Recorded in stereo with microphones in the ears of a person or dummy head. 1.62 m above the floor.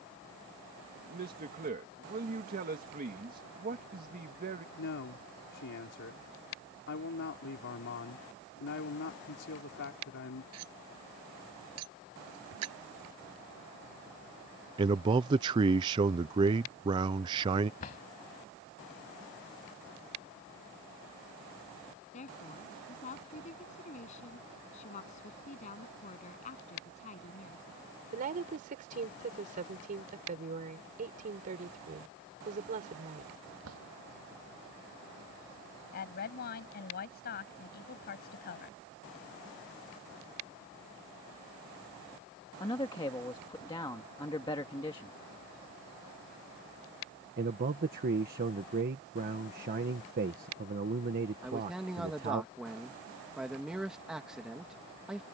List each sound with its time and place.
0.9 s a man speaking: 40° right (ahead or behind)
4.8 s a man speaking: 65° left (ahead or behind)
10.5 s cutlery clinking: 85° right
14.8 s a man speaking: 25° right (ahead or behind)
17.8 s a drawer: 40° left (ahead or behind)
22.1 s a woman speaking: 40° left (ahead or behind)
28.1 s a woman speaking: 45° right (ahead or behind)
33.6 s a drawer: 75° right (ahead or behind)
35.9 s a woman speaking: 50° left (ahead or behind)
42.6 s a man speaking: 20° left (ahead or behind)
47.4 s a man speaking: 45° right (ahead or behind)
51.4 s a man speaking: 5° right (ahead or behind)